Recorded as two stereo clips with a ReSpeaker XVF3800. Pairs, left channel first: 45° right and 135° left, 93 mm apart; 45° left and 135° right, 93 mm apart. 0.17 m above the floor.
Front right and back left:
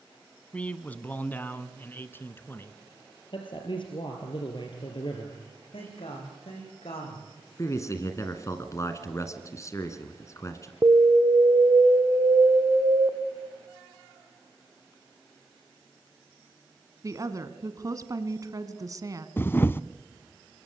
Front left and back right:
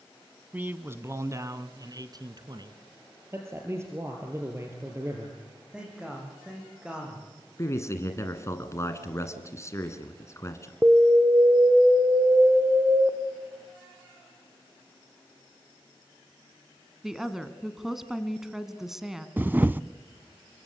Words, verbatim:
tree was blown down in eighteen twenty. Let's at least walk a little way toward the river. Thank God, thank God. Previously, he had never felt obliged to wrestle too seriously with this question. The other, who close by me treads the sand,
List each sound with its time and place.
0.5 s a man speaking: 95° right, 1.3 m; by 2.8 s 105° right, 2 m
3.3 s a man speaking: 75° right, 3.5 m
5.7 s a man speaking: 55° right, 8.5 m
7.6 s a man speaking: straight ahead, 1.9 m
10.8 s an alarm: 170° left, 0.9 m
17.0 s a woman speaking: 140° left, 1.6 m
19.4 s a camera shutter: 85° right, 0.5 m